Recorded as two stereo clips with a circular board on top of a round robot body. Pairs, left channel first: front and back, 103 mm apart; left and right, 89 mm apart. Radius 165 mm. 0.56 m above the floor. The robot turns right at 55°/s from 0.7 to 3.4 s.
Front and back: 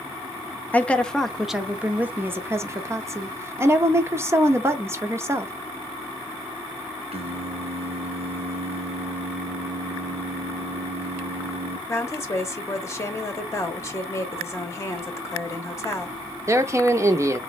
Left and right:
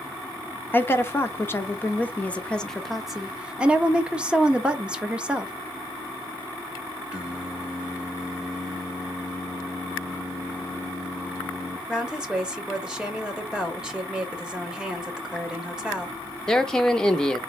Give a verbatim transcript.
I've got a frock which I will bring with me as a present for Patsy, and I will make her sew on the buttons for herself. Round his waist he wore the chamois leather belt which he had made with his own hands at the Clarendon Hotel. There came an Indian,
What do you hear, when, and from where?
0.7 s a woman speaking: 55° left, 0.7 m; by 5.5 s 155° right, 0.7 m
7.1 s singing: 170° right, 0.8 m
11.9 s a woman speaking: 20° right, 1.1 m
16.5 s a man speaking: 165° left, 0.7 m